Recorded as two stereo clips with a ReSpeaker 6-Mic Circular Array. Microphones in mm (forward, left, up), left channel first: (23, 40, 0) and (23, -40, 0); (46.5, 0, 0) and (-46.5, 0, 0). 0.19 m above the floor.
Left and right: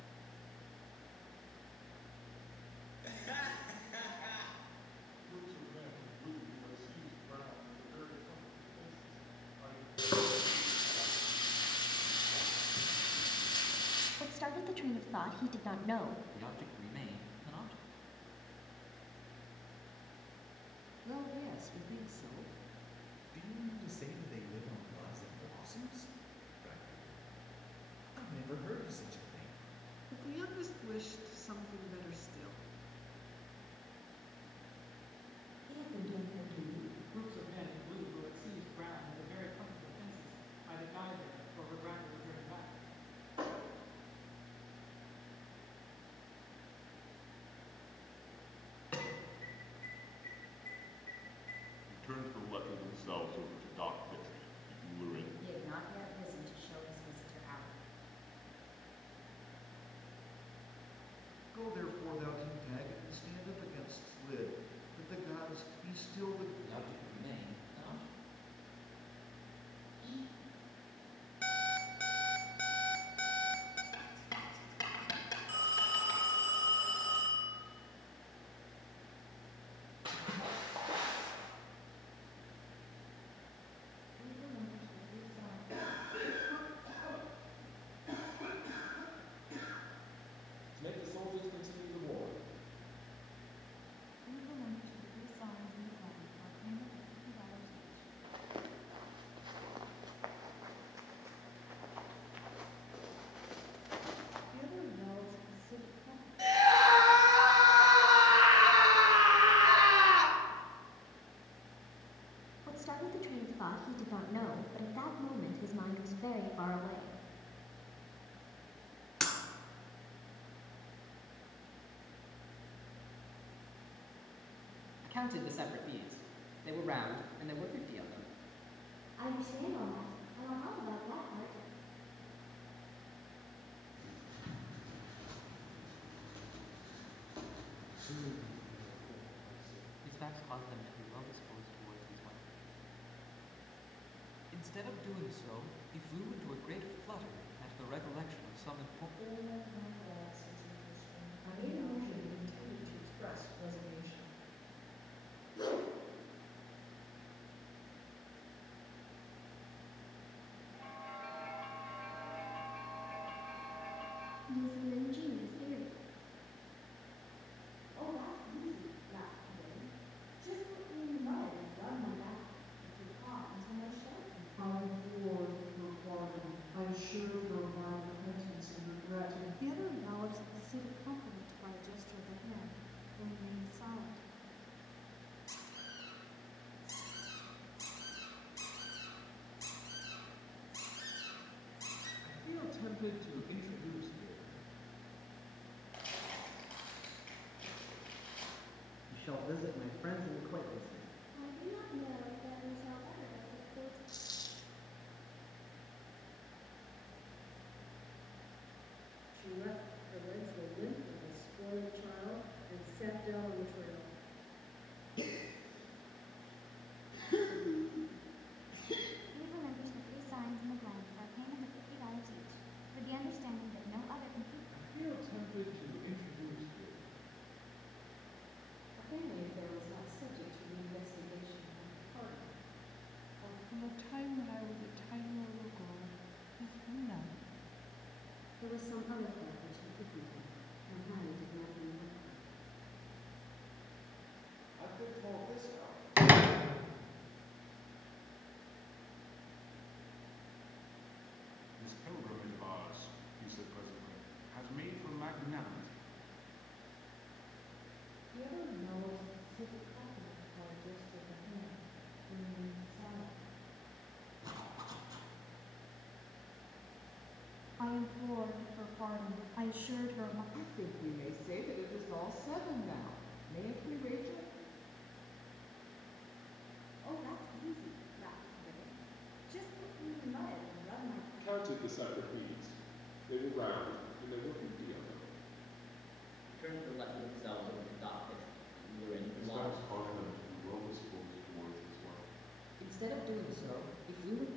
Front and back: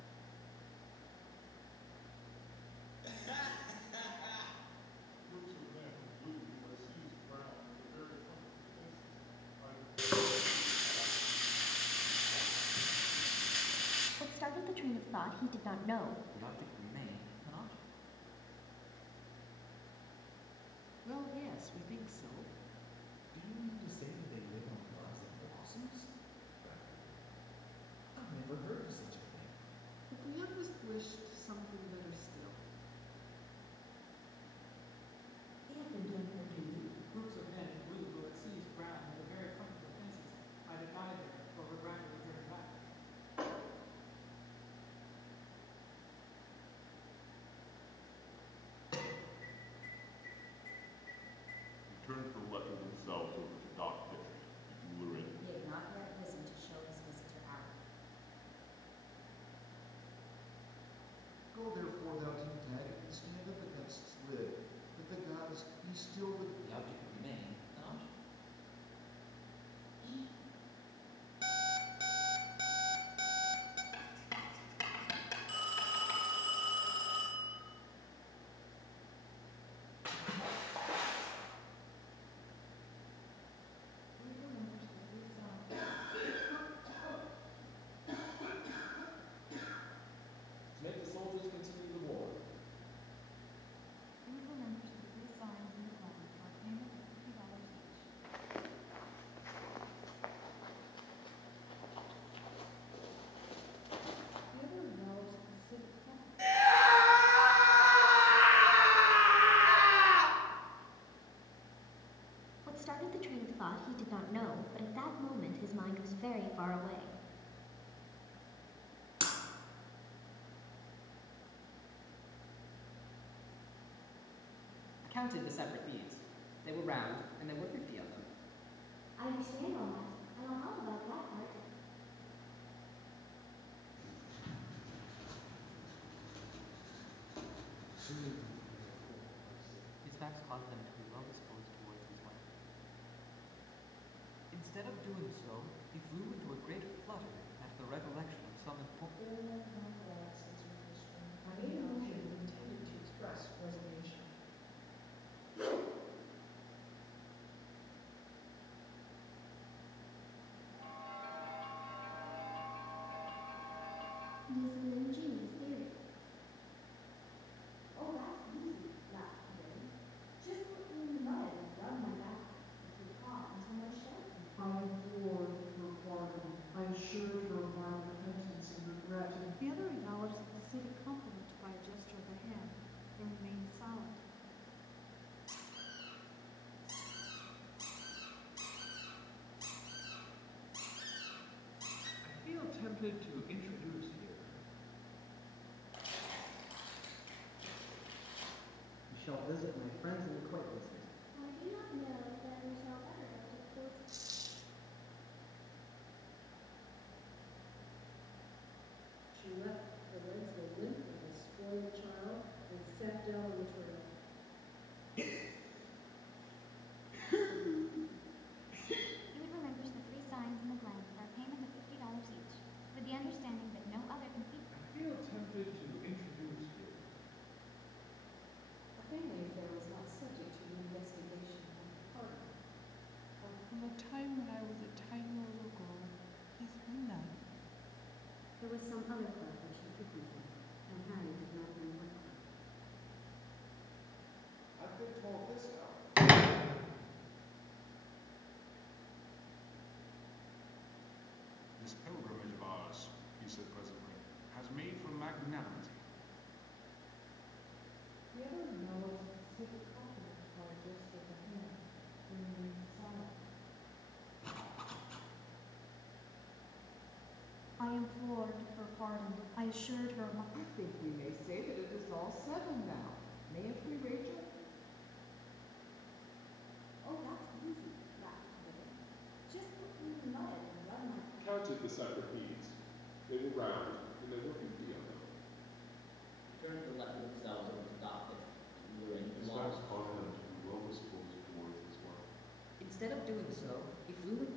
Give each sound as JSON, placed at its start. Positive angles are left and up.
{"t": 3.0, "sound": "laughter", "azimuth_deg": 30, "distance_m": 2.5}
{"t": 5.3, "sound": "a man speaking", "azimuth_deg": -5, "distance_m": 6.5}
{"t": 10.0, "sound": "frying", "azimuth_deg": 85, "distance_m": 2.0}
{"t": 14.2, "sound": "a woman speaking", "azimuth_deg": 25, "distance_m": 1.0}
{"t": 16.3, "sound": "a man speaking", "azimuth_deg": -170, "distance_m": 1.2}
{"t": 21.1, "sound": "a woman speaking", "azimuth_deg": -100, "distance_m": 1.8}
{"t": 23.3, "sound": "a man speaking", "azimuth_deg": 5, "distance_m": 3.0}
{"t": 30.1, "sound": "a woman speaking", "azimuth_deg": -175, "distance_m": 1.7}
{"t": 35.7, "sound": "a woman speaking", "azimuth_deg": -115, "distance_m": 6.0}
{"t": 37.1, "sound": "a man speaking", "azimuth_deg": -30, "distance_m": 1.7}
{"t": 43.4, "sound": "a thud", "azimuth_deg": -105, "distance_m": 5.5}
{"t": 48.9, "sound": "an alarm", "azimuth_deg": 25, "distance_m": 3.0}
{"t": 51.9, "sound": "a man speaking", "azimuth_deg": 20, "distance_m": 1.5}
{"t": 55.4, "sound": "a woman speaking", "azimuth_deg": -160, "distance_m": 1.9}
{"t": 61.5, "sound": "a man speaking", "azimuth_deg": 160, "distance_m": 2.0}
{"t": 66.6, "sound": "a man speaking", "azimuth_deg": -90, "distance_m": 5.0}
{"t": 70.0, "sound": "whispering", "azimuth_deg": -115, "distance_m": 6.0}
{"t": 71.4, "sound": "an alarm clock", "azimuth_deg": 165, "distance_m": 1.1}
{"t": 73.9, "sound": "writing", "azimuth_deg": 50, "distance_m": 3.0}
{"t": 75.5, "sound": "a phone ringing", "azimuth_deg": -25, "distance_m": 3.5}
{"t": 80.0, "sound": "a splash", "azimuth_deg": -110, "distance_m": 5.0}
{"t": 84.2, "sound": "a woman speaking", "azimuth_deg": -15, "distance_m": 3.5}
{"t": 85.7, "sound": "a cough", "azimuth_deg": -25, "distance_m": 4.5}
{"t": 90.8, "sound": "a man speaking", "azimuth_deg": -60, "distance_m": 4.5}
{"t": 94.3, "sound": "a woman speaking", "azimuth_deg": 125, "distance_m": 1.7}
{"t": 98.2, "sound": "footsteps", "azimuth_deg": -85, "distance_m": 1.8}
{"t": 104.5, "sound": "a woman speaking", "azimuth_deg": -30, "distance_m": 3.0}
{"t": 106.4, "sound": "a scream", "azimuth_deg": -125, "distance_m": 2.5}
{"t": 112.7, "sound": "a woman speaking", "azimuth_deg": 75, "distance_m": 1.7}
{"t": 119.2, "sound": "breaking glass", "azimuth_deg": 175, "distance_m": 1.6}
{"t": 125.0, "sound": "a man speaking", "azimuth_deg": -45, "distance_m": 1.2}
{"t": 129.2, "sound": "a woman speaking", "azimuth_deg": -130, "distance_m": 2.0}
{"t": 134.0, "sound": "writing", "azimuth_deg": -55, "distance_m": 6.0}
{"t": 138.0, "sound": "a man speaking", "azimuth_deg": 30, "distance_m": 2.5}
{"t": 140.0, "sound": "a man speaking", "azimuth_deg": 135, "distance_m": 1.1}
{"t": 144.5, "sound": "a man speaking", "azimuth_deg": 175, "distance_m": 1.1}
{"t": 149.2, "sound": "a woman speaking", "azimuth_deg": -35, "distance_m": 4.0}
{"t": 151.4, "sound": "a woman speaking", "azimuth_deg": -35, "distance_m": 4.0}
{"t": 155.6, "sound": "a whoosh", "azimuth_deg": 100, "distance_m": 2.5}
{"t": 160.7, "sound": "a bell", "azimuth_deg": -165, "distance_m": 1.6}
{"t": 164.5, "sound": "a woman speaking", "azimuth_deg": -175, "distance_m": 1.8}
{"t": 167.9, "sound": "a woman speaking", "azimuth_deg": -50, "distance_m": 4.0}
{"t": 174.6, "sound": "a woman speaking", "azimuth_deg": -65, "distance_m": 3.0}
{"t": 179.6, "sound": "a woman speaking", "azimuth_deg": -115, "distance_m": 1.5}
{"t": 185.5, "sound": "a squeak", "azimuth_deg": 40, "distance_m": 3.5}
{"t": 192.2, "sound": "a man speaking", "azimuth_deg": 70, "distance_m": 2.0}
{"t": 195.9, "sound": "tearing paper", "azimuth_deg": 15, "distance_m": 4.5}
{"t": 199.1, "sound": "a man speaking", "azimuth_deg": 30, "distance_m": 3.0}
{"t": 201.3, "sound": "a woman speaking", "azimuth_deg": -145, "distance_m": 5.0}
{"t": 204.1, "sound": "a dropped coin", "azimuth_deg": 130, "distance_m": 1.2}
{"t": 209.3, "sound": "a woman speaking", "azimuth_deg": -145, "distance_m": 3.0}
{"t": 215.2, "sound": "a gasp", "azimuth_deg": 70, "distance_m": 1.9}
{"t": 219.3, "sound": "a woman speaking", "azimuth_deg": -70, "distance_m": 1.2}
{"t": 224.7, "sound": "a man speaking", "azimuth_deg": -60, "distance_m": 3.5}
{"t": 229.0, "sound": "a woman speaking", "azimuth_deg": -125, "distance_m": 5.0}
{"t": 233.7, "sound": "a woman speaking", "azimuth_deg": 80, "distance_m": 1.0}
{"t": 238.6, "sound": "a woman speaking", "azimuth_deg": 70, "distance_m": 2.5}
{"t": 244.8, "sound": "a man speaking", "azimuth_deg": -130, "distance_m": 4.0}
{"t": 246.2, "sound": "a door slam", "azimuth_deg": -125, "distance_m": 1.0}
{"t": 251.8, "sound": "a man speaking", "azimuth_deg": -100, "distance_m": 1.6}
{"t": 258.3, "sound": "a woman speaking", "azimuth_deg": -105, "distance_m": 5.5}
{"t": 264.4, "sound": "a zipper", "azimuth_deg": -80, "distance_m": 1.8}
{"t": 267.8, "sound": "a woman speaking", "azimuth_deg": -70, "distance_m": 1.0}
{"t": 270.5, "sound": "a woman speaking", "azimuth_deg": 50, "distance_m": 1.3}
{"t": 277.0, "sound": "a woman speaking", "azimuth_deg": 10, "distance_m": 3.0}
{"t": 281.3, "sound": "a man speaking", "azimuth_deg": 45, "distance_m": 3.0}
{"t": 286.5, "sound": "a man speaking", "azimuth_deg": 10, "distance_m": 4.0}
{"t": 289.3, "sound": "a man speaking", "azimuth_deg": -25, "distance_m": 6.0}
{"t": 292.8, "sound": "a man speaking", "azimuth_deg": -85, "distance_m": 2.5}